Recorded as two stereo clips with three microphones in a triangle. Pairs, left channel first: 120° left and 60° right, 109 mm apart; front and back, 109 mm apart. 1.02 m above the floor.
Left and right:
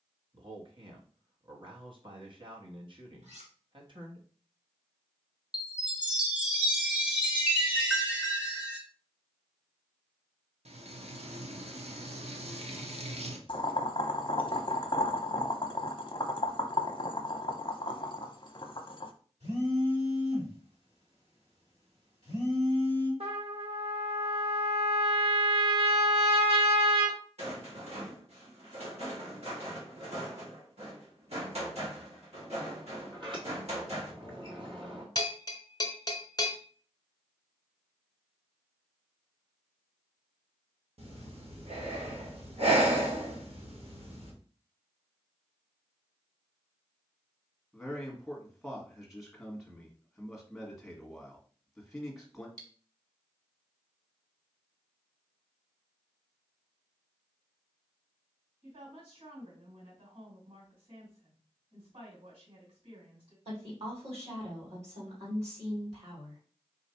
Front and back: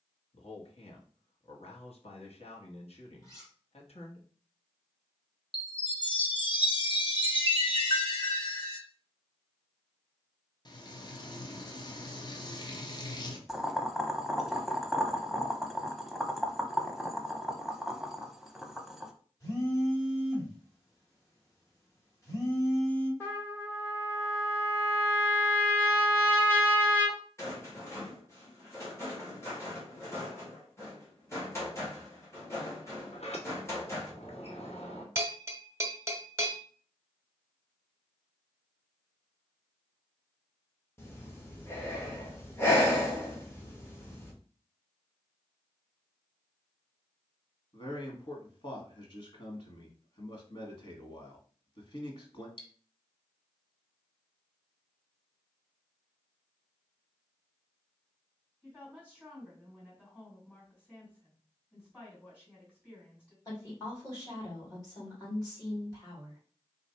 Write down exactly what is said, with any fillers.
The whole camp, aroused by the shouting and shooting, had turned A very important thought has just come to me. I must meditate a while. The Phoenix Glen She felt much stronger than when at the home of Martha Sanson, in spite of what she had experienced. Like the awful shadow of some unseen power.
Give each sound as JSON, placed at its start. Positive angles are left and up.
{"t": 0.3, "sound": "a man speaking", "azimuth_deg": -20, "distance_m": 1.3}
{"t": 3.2, "sound": "cutlery clinking", "azimuth_deg": -60, "distance_m": 1.5}
{"t": 5.5, "sound": "a chime", "azimuth_deg": 20, "distance_m": 1.1}
{"t": 10.7, "sound": "frying", "azimuth_deg": -50, "distance_m": 0.7}
{"t": 13.5, "sound": "boiling", "azimuth_deg": 95, "distance_m": 0.6}
{"t": 19.4, "sound": "a phone buzzing", "azimuth_deg": -60, "distance_m": 3.0}
{"t": 23.2, "sound": "a trumpet", "azimuth_deg": -70, "distance_m": 1.1}
{"t": 27.4, "sound": "a rattle", "azimuth_deg": -65, "distance_m": 1.7}
{"t": 33.1, "sound": "a sliding door", "azimuth_deg": -20, "distance_m": 1.5}
{"t": 35.1, "sound": "a bell", "azimuth_deg": 135, "distance_m": 0.8}
{"t": 41.0, "sound": "breathing", "azimuth_deg": -65, "distance_m": 1.2}
{"t": 47.7, "sound": "a man speaking", "azimuth_deg": 30, "distance_m": 1.5}
{"t": 52.6, "sound": "cutlery clinking", "azimuth_deg": 40, "distance_m": 1.0}
{"t": 58.6, "sound": "a woman speaking", "azimuth_deg": -75, "distance_m": 3.0}
{"t": 63.5, "sound": "a woman speaking", "azimuth_deg": -55, "distance_m": 3.0}